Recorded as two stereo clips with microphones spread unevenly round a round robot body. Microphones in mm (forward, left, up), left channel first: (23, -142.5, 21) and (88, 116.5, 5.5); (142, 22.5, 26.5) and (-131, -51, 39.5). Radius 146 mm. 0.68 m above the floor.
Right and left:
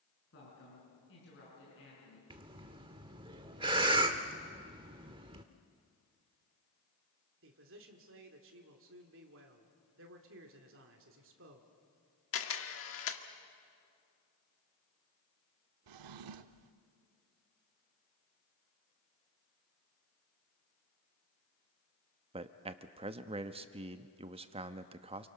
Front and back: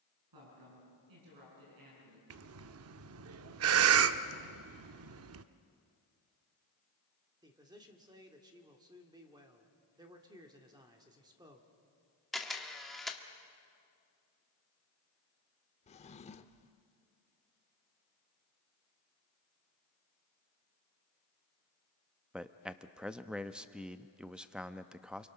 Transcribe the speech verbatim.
The physicians say that she will soon be well. There were tears in his eyes as he spoke. But at the present rate of speed, it was found that the cost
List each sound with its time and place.
0.3 s a woman speaking: 160° right, 7.5 m
2.3 s breathing: 150° left, 0.6 m
7.4 s a man speaking: 120° left, 1.8 m
12.3 s a camera shutter: 75° right, 1.6 m
15.9 s a drawer: 85° left, 0.6 m
22.3 s a man speaking: 105° left, 0.6 m